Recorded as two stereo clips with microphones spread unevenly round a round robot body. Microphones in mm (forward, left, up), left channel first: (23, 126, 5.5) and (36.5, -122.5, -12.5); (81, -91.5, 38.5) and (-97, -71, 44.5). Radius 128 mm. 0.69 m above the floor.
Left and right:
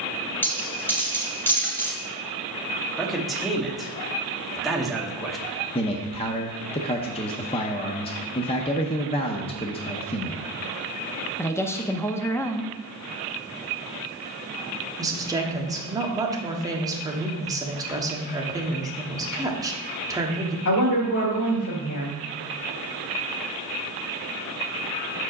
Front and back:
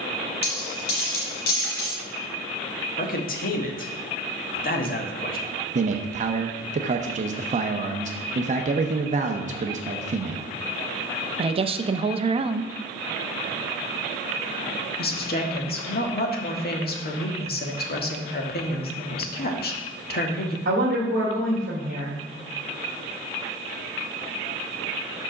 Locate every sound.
0.4 s a dropped coin: 10° left, 2.5 m
3.0 s a man speaking: straight ahead, 1.1 m
5.8 s a man speaking: 155° left, 0.6 m
11.4 s a woman speaking: 170° left, 0.5 m
15.0 s a woman speaking: 15° right, 1.3 m
20.6 s a woman speaking: 130° left, 1.8 m